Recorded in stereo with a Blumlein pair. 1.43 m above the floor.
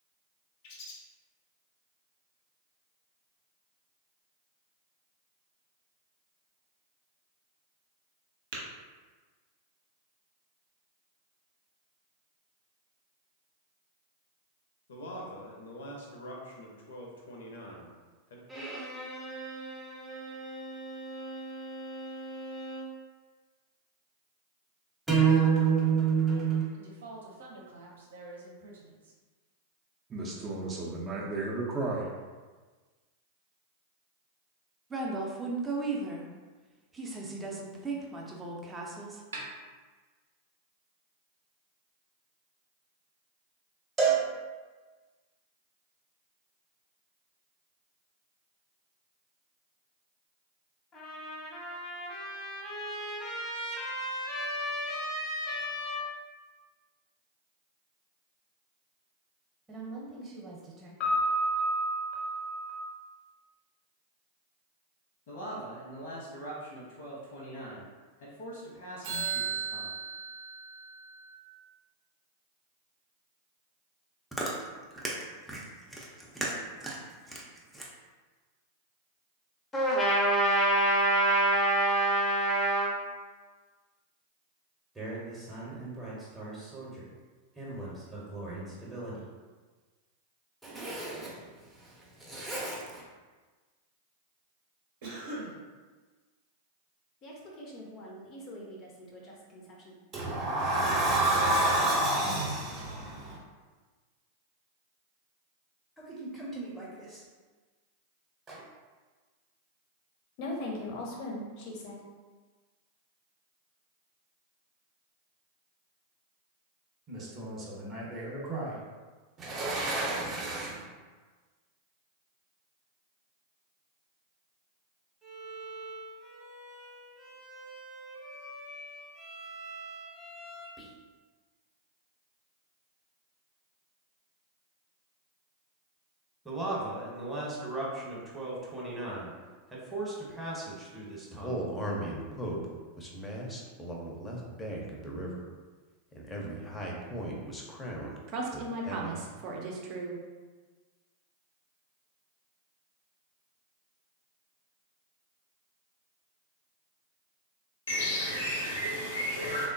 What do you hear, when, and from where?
0.6 s a bird: 45° left, 0.5 m
8.5 s tapping: 55° right, 0.8 m
14.9 s a man speaking: 60° left, 0.6 m
18.5 s a violin: 5° right, 0.7 m
25.1 s a guitar: 5° right, 0.9 m
26.7 s a woman speaking: 65° right, 0.8 m
30.1 s a man speaking: 20° right, 0.5 m
34.9 s a woman speaking: 10° right, 0.6 m
39.3 s a snare drum: 70° right, 0.6 m
44.0 s a cowbell: 10° right, 0.8 m
50.9 s a trumpet: 25° left, 0.7 m
59.7 s a woman speaking: 10° right, 0.9 m
61.0 s a piano: 35° left, 0.6 m
65.3 s a man speaking: 50° left, 0.7 m
69.0 s a bell: 45° right, 0.6 m
74.3 s chewing: straight ahead, 0.5 m
79.7 s a trumpet: 15° left, 0.6 m
85.0 s a man speaking: 10° right, 0.8 m
90.6 s a zipper: 5° right, 0.6 m
95.0 s a cough: 55° right, 0.7 m
97.2 s a woman speaking: 35° left, 0.5 m
100.1 s a sliding door: 25° right, 0.7 m
106.0 s a man speaking: straight ahead, 0.7 m
108.5 s a microwave: 20° right, 0.9 m
110.4 s a woman speaking: 45° left, 0.6 m
117.1 s a man speaking: 30° right, 0.9 m
119.4 s a sliding door: 25° right, 0.7 m
125.2 s a violin: 5° right, 0.9 m
130.8 s whispering: 5° right, 0.5 m
136.4 s a man speaking: 5° right, 0.9 m
141.3 s a man speaking: 15° left, 0.6 m
148.3 s a woman speaking: 40° right, 0.6 m
157.9 s a bird: 65° left, 0.6 m